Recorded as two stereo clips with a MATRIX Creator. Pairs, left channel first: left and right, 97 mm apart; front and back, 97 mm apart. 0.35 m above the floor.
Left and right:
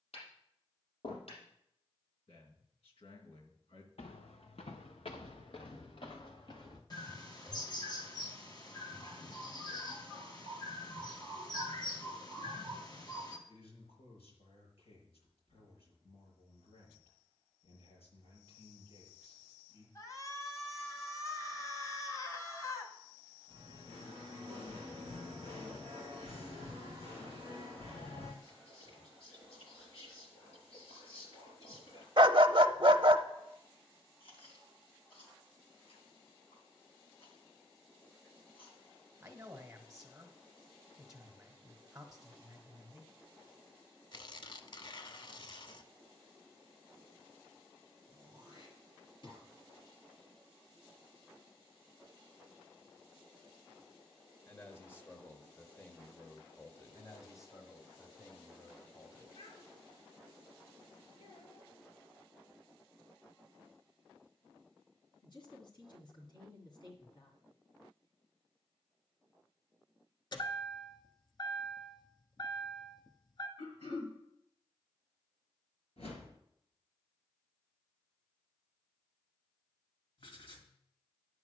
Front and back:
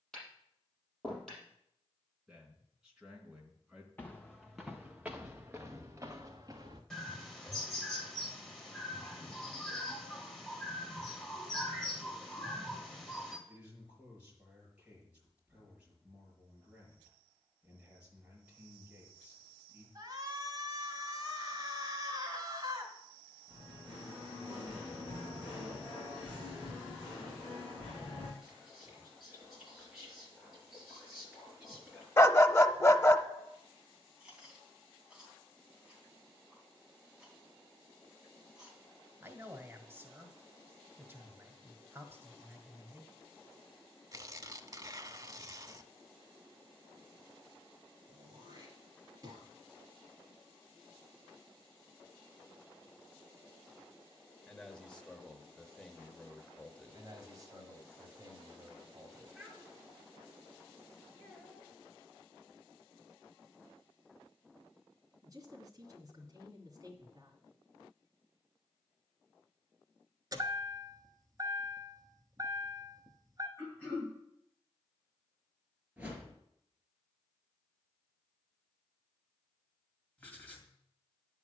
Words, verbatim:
Then, strangling, I... It is enclosed by arcades with pillars of marble and granite, and has nineteen gates. Each I know I am, sir. He turned away, with obstinate magnanimity. And as he struggled, the thing you rode halted. And as he struggled, the thing you rode halted. The gist of his teaching is contained in the statement that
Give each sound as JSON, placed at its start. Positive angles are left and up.
{"t": 0.1, "sound": "tapping", "azimuth_deg": 85, "distance_m": 5.5}
{"t": 2.3, "sound": "a man speaking", "azimuth_deg": 95, "distance_m": 3.5}
{"t": 4.0, "sound": "footsteps", "azimuth_deg": 75, "distance_m": 1.2}
{"t": 6.9, "sound": "a bird", "azimuth_deg": 85, "distance_m": 1.9}
{"t": 13.5, "sound": "a man speaking", "azimuth_deg": 105, "distance_m": 6.5}
{"t": 19.9, "sound": "a shout", "azimuth_deg": 140, "distance_m": 2.5}
{"t": 23.5, "sound": "singing", "azimuth_deg": 105, "distance_m": 6.0}
{"t": 28.4, "sound": "whispering", "azimuth_deg": 95, "distance_m": 7.0}
{"t": 32.2, "sound": "a dog barking", "azimuth_deg": -60, "distance_m": 0.6}
{"t": 34.2, "sound": "chewing", "azimuth_deg": 100, "distance_m": 3.0}
{"t": 39.2, "sound": "a man speaking", "azimuth_deg": -155, "distance_m": 1.4}
{"t": 44.1, "sound": "tearing paper", "azimuth_deg": 125, "distance_m": 0.6}
{"t": 48.1, "sound": "throat clearing", "azimuth_deg": 125, "distance_m": 3.0}
{"t": 54.5, "sound": "a man speaking", "azimuth_deg": 70, "distance_m": 1.0}
{"t": 56.9, "sound": "a man speaking", "azimuth_deg": 140, "distance_m": 2.5}
{"t": 59.4, "sound": "a child speaking", "azimuth_deg": 100, "distance_m": 3.5}
{"t": 61.2, "sound": "a child speaking", "azimuth_deg": 80, "distance_m": 4.5}
{"t": 65.2, "sound": "a woman speaking", "azimuth_deg": 125, "distance_m": 3.0}
{"t": 70.3, "sound": "a chime", "azimuth_deg": 130, "distance_m": 1.1}
{"t": 73.6, "sound": "throat clearing", "azimuth_deg": 75, "distance_m": 5.5}
{"t": 76.0, "sound": "a whoosh", "azimuth_deg": 105, "distance_m": 2.5}
{"t": 80.2, "sound": "writing", "azimuth_deg": 75, "distance_m": 2.0}